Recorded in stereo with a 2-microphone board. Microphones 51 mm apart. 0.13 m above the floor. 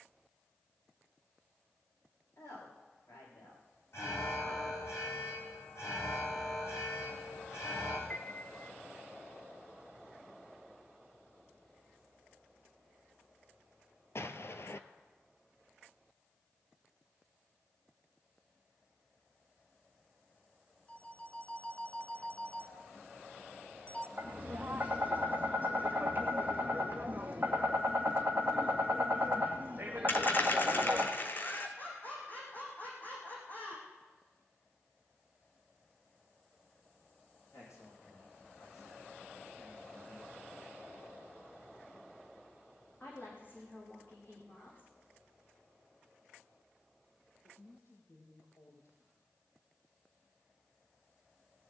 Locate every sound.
2.4 s a woman speaking: 75° left (ahead or behind), 8.5 m
3.9 s an alarm: 65° left (ahead or behind), 5 m
8.1 s a piano: 35° left (ahead or behind), 0.7 m
14.2 s an explosion: 65° left (ahead or behind), 0.8 m
20.9 s a phone ringing: 30° left (ahead or behind), 1.2 m
24.2 s tapping: 35° right (ahead or behind), 2 m
30.1 s a dropped coin: 45° left (ahead or behind), 0.9 m
31.4 s laughter: 40° left (ahead or behind), 6 m
37.5 s a man speaking: 75° left (ahead or behind), 8 m
43.0 s a woman speaking: 40° left (ahead or behind), 7 m
47.4 s a woman speaking: 70° left (ahead or behind), 3.5 m